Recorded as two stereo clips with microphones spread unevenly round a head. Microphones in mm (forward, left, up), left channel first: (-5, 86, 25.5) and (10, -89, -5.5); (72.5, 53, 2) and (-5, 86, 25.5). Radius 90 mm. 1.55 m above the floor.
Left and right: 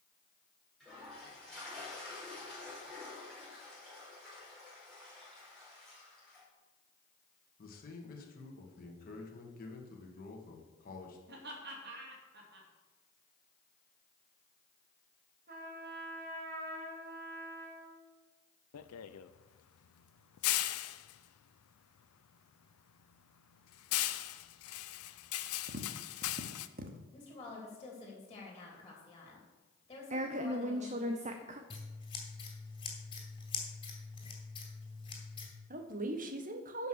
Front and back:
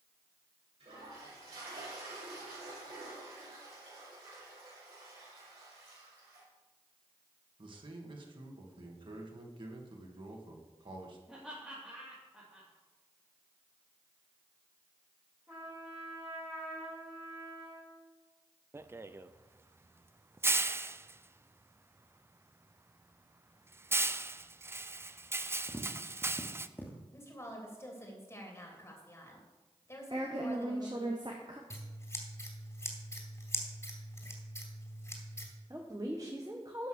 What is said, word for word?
The same is true of the encouragement given to the growth of college sports. Okay, go. Mister Waller was still sitting staring out across the aisle. There was Erica and the little children sat. I don't believe she's in college.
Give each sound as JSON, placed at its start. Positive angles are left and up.
{"t": 0.8, "sound": "a toilet flushing", "azimuth_deg": 180, "distance_m": 4.5}
{"t": 7.6, "sound": "a man speaking", "azimuth_deg": 140, "distance_m": 2.0}
{"t": 11.3, "sound": "laughter", "azimuth_deg": -115, "distance_m": 3.0}
{"t": 15.5, "sound": "a trumpet", "azimuth_deg": -125, "distance_m": 2.5}
{"t": 18.7, "sound": "a rattle", "azimuth_deg": 90, "distance_m": 0.6}
{"t": 25.7, "sound": "tapping", "azimuth_deg": -110, "distance_m": 1.1}
{"t": 27.1, "sound": "a woman speaking", "azimuth_deg": 30, "distance_m": 3.0}
{"t": 30.1, "sound": "a woman speaking", "azimuth_deg": -135, "distance_m": 0.7}
{"t": 31.7, "sound": "scissors", "azimuth_deg": 40, "distance_m": 3.0}
{"t": 35.7, "sound": "a woman speaking", "azimuth_deg": -130, "distance_m": 1.2}